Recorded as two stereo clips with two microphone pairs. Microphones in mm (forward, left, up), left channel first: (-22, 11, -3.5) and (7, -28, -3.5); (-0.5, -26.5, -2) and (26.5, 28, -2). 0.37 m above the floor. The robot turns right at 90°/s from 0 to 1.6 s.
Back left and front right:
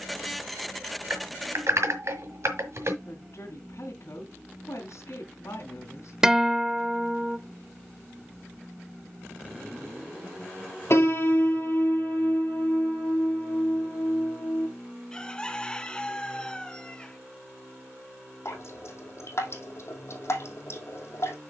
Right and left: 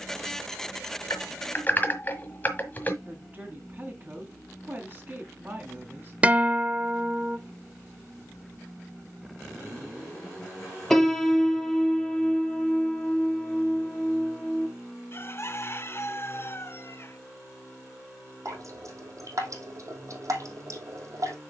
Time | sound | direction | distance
1.1 | typing on a keyboard | 105° right | 1.6 m
3.0 | a woman speaking | 120° left | 2.5 m
6.2 | a guitar | 15° left | 0.6 m
10.9 | a piano | 160° left | 2 m
15.1 | a bird | 160° right | 0.7 m
18.4 | dripping | 95° left | 2.5 m